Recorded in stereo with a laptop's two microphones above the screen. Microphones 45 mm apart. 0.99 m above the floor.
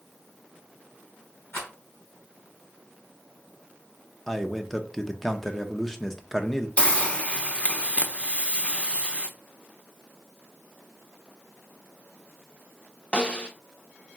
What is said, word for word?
I went up to the counter-revolutionist Carnil.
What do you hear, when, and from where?
1.5 s a rattle: 60° left (ahead or behind), 2.5 m
4.3 s a man speaking: 5° left (ahead or behind), 0.7 m
6.8 s a hiss: 25° left (ahead or behind), 0.7 m
13.1 s a snare drum: 25° left (ahead or behind), 0.6 m